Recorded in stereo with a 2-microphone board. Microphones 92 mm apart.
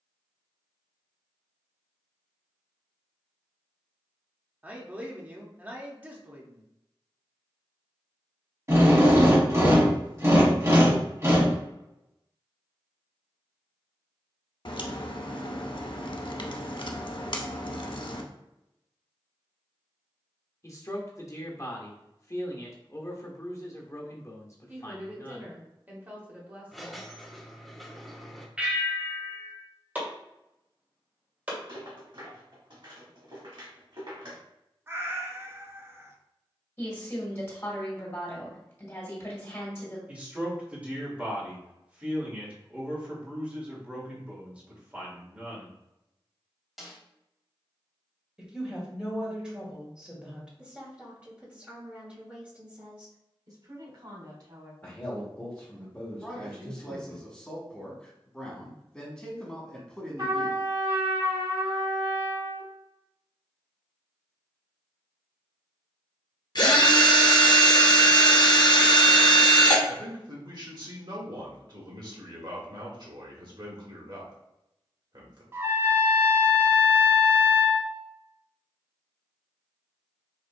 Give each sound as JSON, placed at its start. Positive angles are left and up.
{"t": 4.6, "sound": "a man speaking", "side_deg": -20, "distance_m": 0.8}
{"t": 8.7, "sound": "a drill", "side_deg": -30, "distance_m": 1.4}
{"t": 14.7, "sound": "a crack", "side_deg": 60, "distance_m": 0.6}
{"t": 20.6, "sound": "a man speaking", "side_deg": 35, "distance_m": 0.9}
{"t": 24.7, "sound": "a woman speaking", "side_deg": -20, "distance_m": 1.1}
{"t": 26.7, "sound": "a squeak", "side_deg": 0, "distance_m": 0.6}
{"t": 28.6, "sound": "a bell", "side_deg": -10, "distance_m": 0.9}
{"t": 29.9, "sound": "chopping", "side_deg": -15, "distance_m": 1.9}
{"t": 31.7, "sound": "a rattle", "side_deg": -60, "distance_m": 1.7}
{"t": 34.9, "sound": "a cat meowing", "side_deg": -25, "distance_m": 0.5}
{"t": 36.8, "sound": "a woman speaking", "side_deg": 25, "distance_m": 1.9}
{"t": 40.1, "sound": "a man speaking", "side_deg": -15, "distance_m": 1.6}
{"t": 46.8, "sound": "a snare drum", "side_deg": 0, "distance_m": 1.3}
{"t": 48.4, "sound": "a woman speaking", "side_deg": -10, "distance_m": 1.7}
{"t": 50.6, "sound": "a woman speaking", "side_deg": -20, "distance_m": 1.6}
{"t": 53.5, "sound": "a woman speaking", "side_deg": -50, "distance_m": 1.3}
{"t": 54.8, "sound": "a man speaking", "side_deg": 20, "distance_m": 1.2}
{"t": 56.2, "sound": "a man speaking", "side_deg": 10, "distance_m": 1.3}
{"t": 60.2, "sound": "a trumpet", "side_deg": -60, "distance_m": 1.9}
{"t": 66.5, "sound": "a drill", "side_deg": 50, "distance_m": 0.6}
{"t": 69.9, "sound": "a man speaking", "side_deg": -55, "distance_m": 1.5}
{"t": 75.5, "sound": "a trumpet", "side_deg": -30, "distance_m": 0.5}